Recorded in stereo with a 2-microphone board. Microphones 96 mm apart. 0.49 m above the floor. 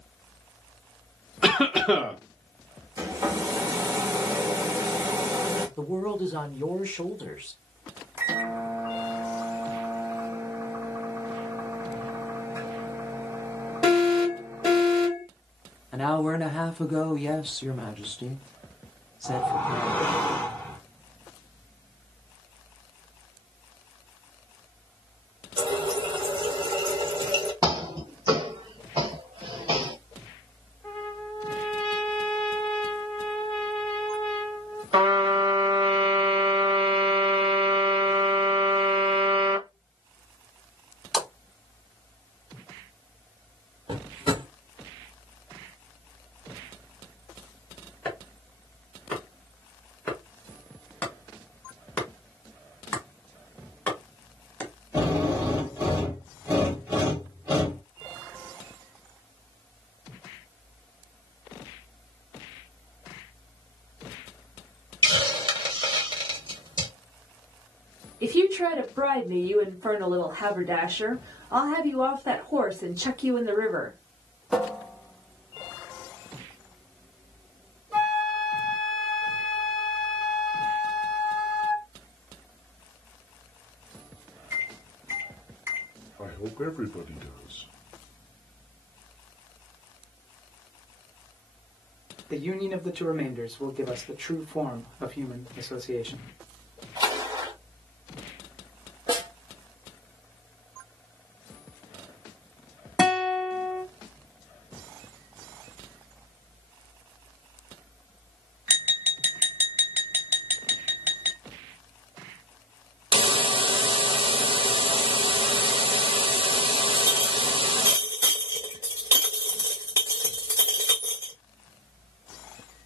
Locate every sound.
1.4 s a cough: centre (ahead or behind), 0.8 m
3.0 s a hair dryer: 35° right (ahead or behind), 0.9 m
5.8 s a man speaking: 20° left (ahead or behind), 0.9 m
8.2 s a microwave: 30° right (ahead or behind), 0.6 m
13.8 s an alarm: centre (ahead or behind), 1.4 m
15.9 s a woman speaking: centre (ahead or behind), 0.7 m
19.2 s a whoosh: 15° left (ahead or behind), 1.5 m
25.6 s a running tap: 60° right (ahead or behind), 1.0 m
27.6 s footsteps: 35° right (ahead or behind), 1.3 m; by 29.9 s 65° right (ahead or behind), 1.1 m
30.8 s a trumpet: 10° left (ahead or behind), 1.0 m
34.9 s a trumpet: 60° right (ahead or behind), 0.8 m
41.1 s a splash: 5° left (ahead or behind), 1.2 m
43.9 s a drawer: 60° right (ahead or behind), 1.0 m
48.0 s chopping: 15° left (ahead or behind), 1.1 m
54.9 s a drill: 25° right (ahead or behind), 1.4 m
65.0 s a hiss: 55° right (ahead or behind), 1.2 m
68.2 s a woman speaking: 30° right (ahead or behind), 1.0 m
74.5 s a cupboard door: centre (ahead or behind), 0.6 m
77.9 s a flute: 20° right (ahead or behind), 1.3 m
84.5 s a microwave: 30° right (ahead or behind), 0.6 m
86.2 s a man speaking: 15° left (ahead or behind), 0.8 m
92.3 s a man speaking: centre (ahead or behind), 1.0 m
97.0 s a splash: 40° right (ahead or behind), 0.9 m
99.1 s a snare drum: 45° right (ahead or behind), 0.9 m
103.0 s a guitar: centre (ahead or behind), 0.8 m
108.7 s tapping: 20° right (ahead or behind), 0.9 m
113.1 s a hiss: 70° right (ahead or behind), 0.6 m
117.0 s a clink: 30° right (ahead or behind), 1.2 m